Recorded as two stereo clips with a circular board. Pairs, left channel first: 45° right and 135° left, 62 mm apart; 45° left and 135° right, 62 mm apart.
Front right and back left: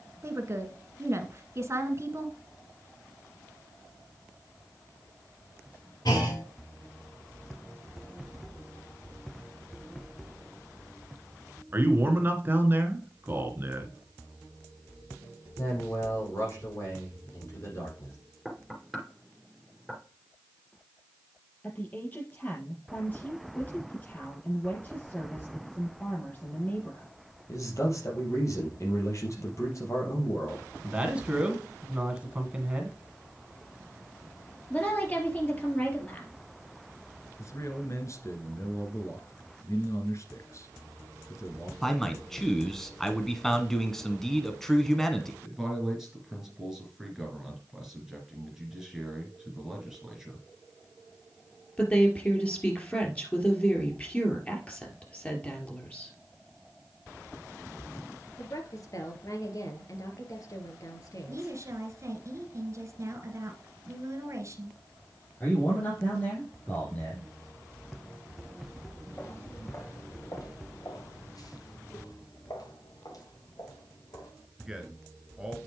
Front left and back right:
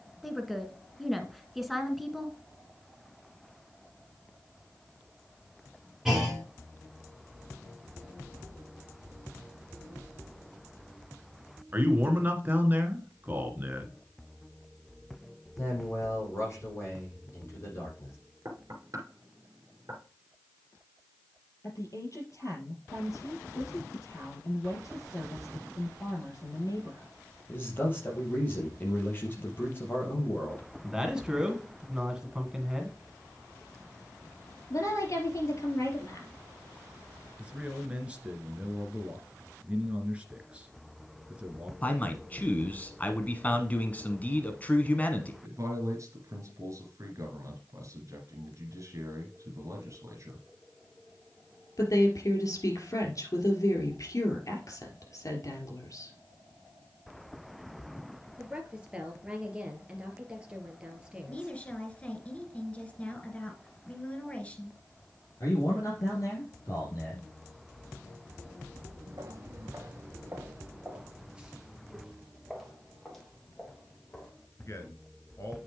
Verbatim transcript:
They were good. You know, the asylum people. Are you warm enough down there? Called Ned. Manuel rushed away into the darkness. At the age of ten, Fontaine quitted the town and went to service with some farmers in the neighborhood. It is thus that we reason in relation to the brutes of our own world. That is true, acknowledged the Pumpkinhead. But I like everything to come right at last. The three old men stood in the middle of the walk, leaning on their sticks. If I might choose, I would be found doing some deed of true humanity. It violates the principles of free government by subjecting the judiciary to the legislature. But they appear to speak French with a very pure accent, said Danglars. The breakfast bell rang again, and Doctor Dexter went downstairs. Neither shall I say anything just now about the remuneration. Are you warm enough down there? Called Ned. Again, all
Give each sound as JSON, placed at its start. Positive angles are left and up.
{"t": 0.2, "sound": "a woman speaking", "azimuth_deg": 135, "distance_m": 1.4}
{"t": 6.0, "sound": "a clunk", "azimuth_deg": -45, "distance_m": 3.5}
{"t": 11.7, "sound": "a man speaking", "azimuth_deg": 180, "distance_m": 1.7}
{"t": 15.6, "sound": "a man speaking", "azimuth_deg": 0, "distance_m": 6.5}
{"t": 18.4, "sound": "knocking", "azimuth_deg": -130, "distance_m": 2.5}
{"t": 21.6, "sound": "a woman speaking", "azimuth_deg": 15, "distance_m": 6.0}
{"t": 27.5, "sound": "a man speaking", "azimuth_deg": -10, "distance_m": 3.5}
{"t": 30.8, "sound": "a man speaking", "azimuth_deg": 170, "distance_m": 1.7}
{"t": 34.7, "sound": "a woman speaking", "azimuth_deg": 15, "distance_m": 3.0}
{"t": 37.4, "sound": "a man speaking", "azimuth_deg": -65, "distance_m": 2.0}
{"t": 41.8, "sound": "a man speaking", "azimuth_deg": 30, "distance_m": 1.1}
{"t": 45.4, "sound": "a man speaking", "azimuth_deg": -145, "distance_m": 2.5}
{"t": 51.8, "sound": "a woman speaking", "azimuth_deg": 20, "distance_m": 2.5}
{"t": 58.4, "sound": "a woman speaking", "azimuth_deg": -60, "distance_m": 2.5}
{"t": 61.3, "sound": "a woman speaking", "azimuth_deg": 110, "distance_m": 1.8}
{"t": 65.4, "sound": "a man speaking", "azimuth_deg": 20, "distance_m": 5.0}
{"t": 69.1, "sound": "footsteps", "azimuth_deg": -105, "distance_m": 2.5}
{"t": 74.6, "sound": "a man speaking", "azimuth_deg": 60, "distance_m": 2.0}